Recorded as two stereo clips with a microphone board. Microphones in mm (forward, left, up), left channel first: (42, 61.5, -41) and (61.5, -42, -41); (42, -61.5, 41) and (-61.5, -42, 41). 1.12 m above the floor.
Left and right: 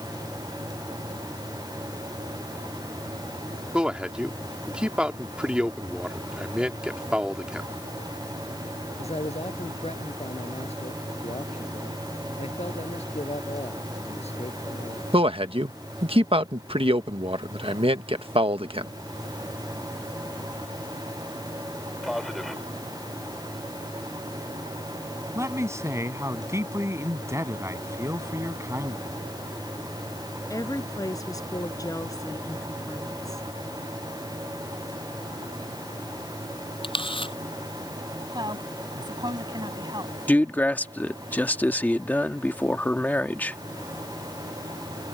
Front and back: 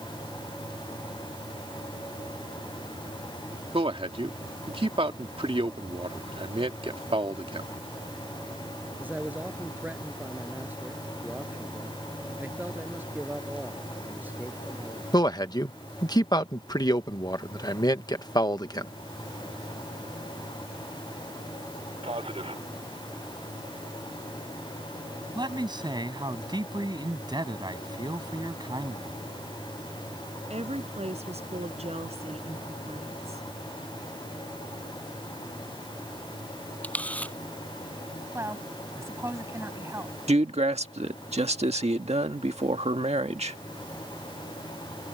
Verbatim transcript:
Go ahead, you. We'll keep out in pretty open water. I mayn't get fouled again. As I was often threatened by my master, the auctioneer, I felt I must give up all and escape from home. Go ahead, you. We'll keep out in pretty open water, that I mayn't get fouled again. Positive. Let me say how deeply indebted I feel for your kindness. Every place was full of jealousy and complaints. Well, I suppose it cannot be helped. Jude grasped it just as he had done before her marriage.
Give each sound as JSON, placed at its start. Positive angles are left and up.
{"t": 3.7, "sound": "a man speaking", "azimuth_deg": -160}
{"t": 9.0, "sound": "a man speaking", "azimuth_deg": 95}
{"t": 15.1, "sound": "a man speaking", "azimuth_deg": -60}
{"t": 22.0, "sound": "a man speaking", "azimuth_deg": -170}
{"t": 25.4, "sound": "a man speaking", "azimuth_deg": -140}
{"t": 30.5, "sound": "a woman speaking", "azimuth_deg": 155}
{"t": 36.8, "sound": "a camera shutter", "azimuth_deg": 65}
{"t": 38.3, "sound": "a woman speaking", "azimuth_deg": -125}
{"t": 40.3, "sound": "a man speaking", "azimuth_deg": 175}